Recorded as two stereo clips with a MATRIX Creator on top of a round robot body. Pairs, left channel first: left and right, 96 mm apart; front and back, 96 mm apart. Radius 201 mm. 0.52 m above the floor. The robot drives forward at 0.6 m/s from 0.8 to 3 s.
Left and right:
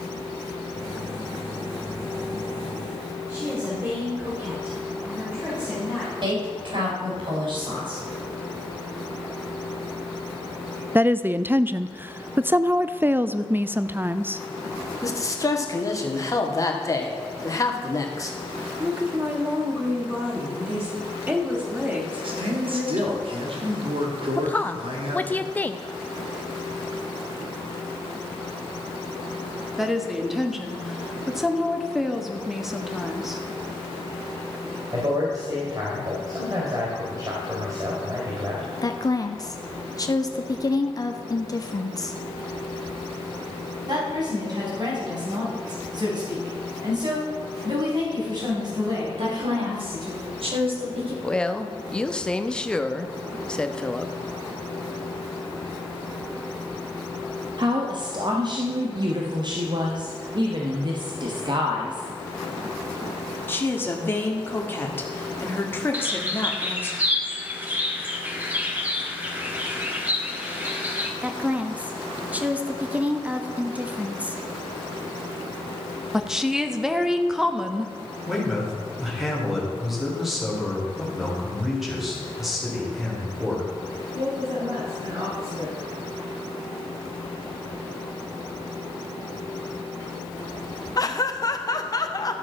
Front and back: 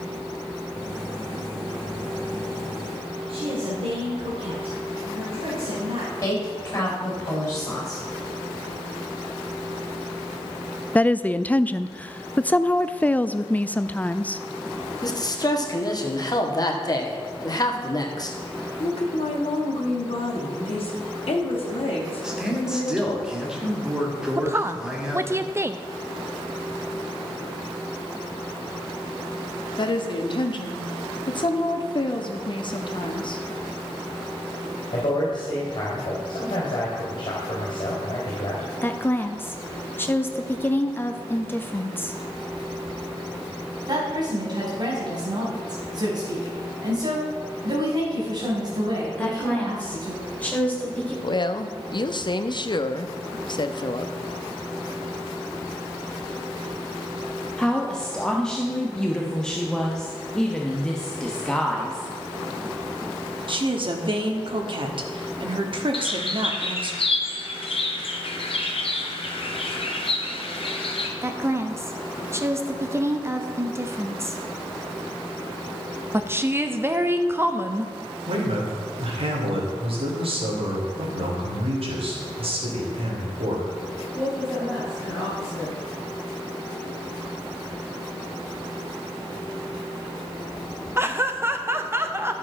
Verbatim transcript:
She is a vain coquette, and her tricks in that egg trap with Polish sauce. That is the intention, but somehow it fails with me sometimes. His distress condition held that day, and half the next. Look at my long green body with these endless legs. Stand still, can't you? Poor Papa, what do you think? That is the intention, but somehow it fails with me sometimes. I go over to save time, but sometimes I couldn't shop for myself, and I do that. That glance shows the beginning of indifference. That personage has granted us knowledge, so to speak, and so do we thank you for showing us the way. That glance shows the beginning. Well, you'll say, monsieur, said Philip. How astonishingly beautiful she was, even in this disguise. She is a vain coquette, and her tricks have not answered. That glance shows the beginning of indifference. But she is very common. Weymouth, a hamlet, was in the suburb of Milton Regis, a city and port. What was at last an Oxford?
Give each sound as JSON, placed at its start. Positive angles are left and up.
{"t": 3.3, "sound": "a woman speaking", "azimuth_deg": -155, "distance_m": 3.0}
{"t": 6.2, "sound": "a woman speaking", "azimuth_deg": -60, "distance_m": 5.5}
{"t": 10.9, "sound": "a woman speaking", "azimuth_deg": -50, "distance_m": 0.6}
{"t": 15.0, "sound": "a man speaking", "azimuth_deg": 40, "distance_m": 2.0}
{"t": 18.8, "sound": "a woman speaking", "azimuth_deg": -20, "distance_m": 2.5}
{"t": 22.2, "sound": "a man speaking", "azimuth_deg": -95, "distance_m": 2.5}
{"t": 24.4, "sound": "a woman speaking", "azimuth_deg": 145, "distance_m": 0.6}
{"t": 29.8, "sound": "a woman speaking", "azimuth_deg": 0, "distance_m": 1.7}
{"t": 34.9, "sound": "a man speaking", "azimuth_deg": -40, "distance_m": 3.5}
{"t": 38.8, "sound": "a woman speaking", "azimuth_deg": 60, "distance_m": 1.2}
{"t": 43.9, "sound": "a woman speaking", "azimuth_deg": -135, "distance_m": 5.0}
{"t": 49.2, "sound": "a woman speaking", "azimuth_deg": -75, "distance_m": 4.0}
{"t": 51.2, "sound": "a woman speaking", "azimuth_deg": 10, "distance_m": 1.1}
{"t": 57.6, "sound": "a woman speaking", "azimuth_deg": -80, "distance_m": 1.6}
{"t": 63.5, "sound": "a woman speaking", "azimuth_deg": 155, "distance_m": 1.6}
{"t": 65.9, "sound": "a bird", "azimuth_deg": -15, "distance_m": 1.7}
{"t": 71.2, "sound": "a woman speaking", "azimuth_deg": -150, "distance_m": 1.4}
{"t": 76.1, "sound": "a woman speaking", "azimuth_deg": -165, "distance_m": 1.2}
{"t": 78.3, "sound": "a man speaking", "azimuth_deg": -175, "distance_m": 3.5}
{"t": 84.1, "sound": "a woman speaking", "azimuth_deg": -95, "distance_m": 6.0}
{"t": 91.0, "sound": "laughter", "azimuth_deg": 120, "distance_m": 1.3}